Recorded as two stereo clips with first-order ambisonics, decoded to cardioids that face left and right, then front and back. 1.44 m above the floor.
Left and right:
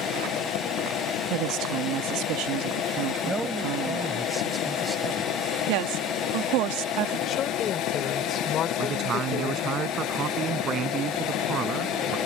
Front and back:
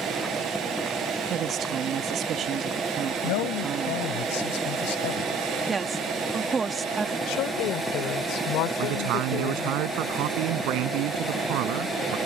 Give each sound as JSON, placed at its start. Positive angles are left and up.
{"t": 1.3, "sound": "a woman speaking", "azimuth_deg": -125}
{"t": 3.2, "sound": "a man speaking", "azimuth_deg": -5}
{"t": 5.7, "sound": "a woman speaking", "azimuth_deg": -105}
{"t": 7.3, "sound": "a woman speaking", "azimuth_deg": 35}
{"t": 8.8, "sound": "a man speaking", "azimuth_deg": -150}